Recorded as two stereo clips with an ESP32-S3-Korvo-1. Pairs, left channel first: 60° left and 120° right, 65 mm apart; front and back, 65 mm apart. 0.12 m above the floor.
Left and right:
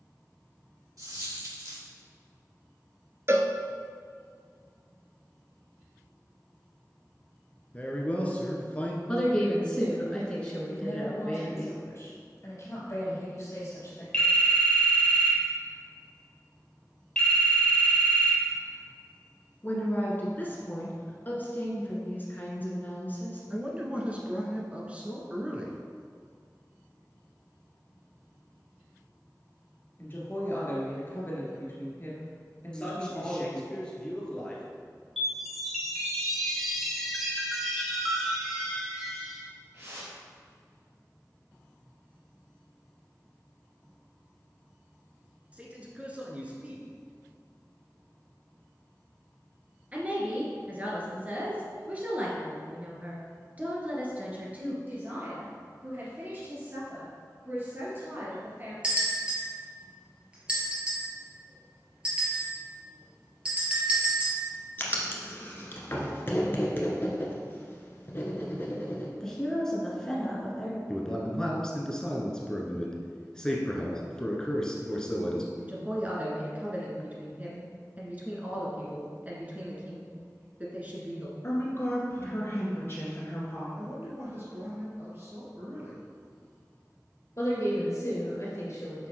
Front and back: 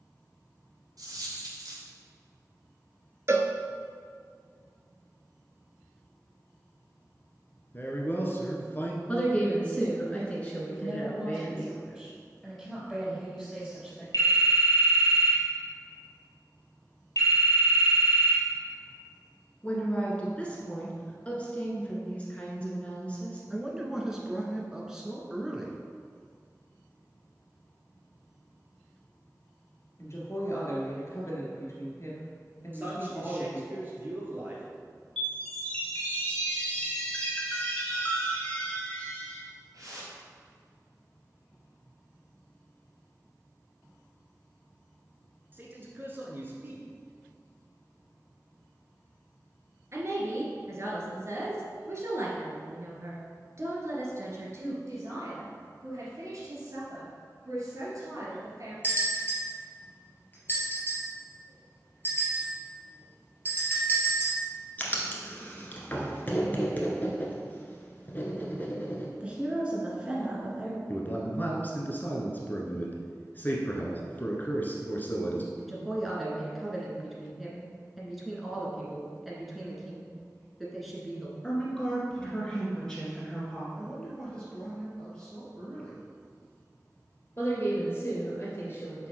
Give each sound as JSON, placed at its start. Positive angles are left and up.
{"t": 1.0, "sound": "a dropped coin", "azimuth_deg": -150, "distance_m": 2.5}
{"t": 3.3, "sound": "a cowbell", "azimuth_deg": -150, "distance_m": 0.6}
{"t": 7.7, "sound": "a man speaking", "azimuth_deg": 15, "distance_m": 1.2}
{"t": 9.1, "sound": "a woman speaking", "azimuth_deg": 20, "distance_m": 1.1}
{"t": 10.7, "sound": "a woman speaking", "azimuth_deg": 85, "distance_m": 2.5}
{"t": 14.1, "sound": "a phone ringing", "azimuth_deg": -10, "distance_m": 1.6}
{"t": 19.6, "sound": "a woman speaking", "azimuth_deg": 50, "distance_m": 1.3}
{"t": 23.5, "sound": "a man speaking", "azimuth_deg": -115, "distance_m": 1.1}
{"t": 30.0, "sound": "a woman speaking", "azimuth_deg": 15, "distance_m": 2.0}
{"t": 32.7, "sound": "a man speaking", "azimuth_deg": 135, "distance_m": 1.9}
{"t": 35.2, "sound": "a chime", "azimuth_deg": -30, "distance_m": 1.7}
{"t": 39.7, "sound": "a whoosh", "azimuth_deg": -160, "distance_m": 2.5}
{"t": 45.5, "sound": "a man speaking", "azimuth_deg": -170, "distance_m": 1.3}
{"t": 49.9, "sound": "a woman speaking", "azimuth_deg": -175, "distance_m": 1.6}
{"t": 54.9, "sound": "a man speaking", "azimuth_deg": -175, "distance_m": 2.5}
{"t": 58.8, "sound": "a bell", "azimuth_deg": -50, "distance_m": 2.5}
{"t": 64.8, "sound": "writing", "azimuth_deg": 40, "distance_m": 1.2}
{"t": 69.2, "sound": "a woman speaking", "azimuth_deg": 130, "distance_m": 1.5}
{"t": 70.9, "sound": "a man speaking", "azimuth_deg": -10, "distance_m": 1.2}
{"t": 75.6, "sound": "a woman speaking", "azimuth_deg": -90, "distance_m": 1.5}
{"t": 81.4, "sound": "a woman speaking", "azimuth_deg": 80, "distance_m": 1.8}
{"t": 83.8, "sound": "a man speaking", "azimuth_deg": -75, "distance_m": 2.5}
{"t": 87.4, "sound": "a woman speaking", "azimuth_deg": 40, "distance_m": 2.0}